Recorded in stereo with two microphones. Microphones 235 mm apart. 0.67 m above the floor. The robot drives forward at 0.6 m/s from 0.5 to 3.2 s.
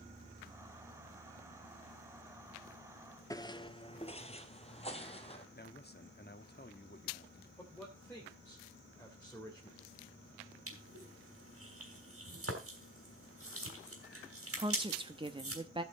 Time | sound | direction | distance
3.3 | footsteps | 15° left (ahead or behind) | 0.6 m
5.5 | a man speaking | 45° left (ahead or behind) | 0.9 m
7.6 | a man speaking | 5° left (ahead or behind) | 3 m
10.7 | crushing | 70° right (ahead or behind) | 3.5 m
14.6 | a woman speaking | 20° right (ahead or behind) | 1.0 m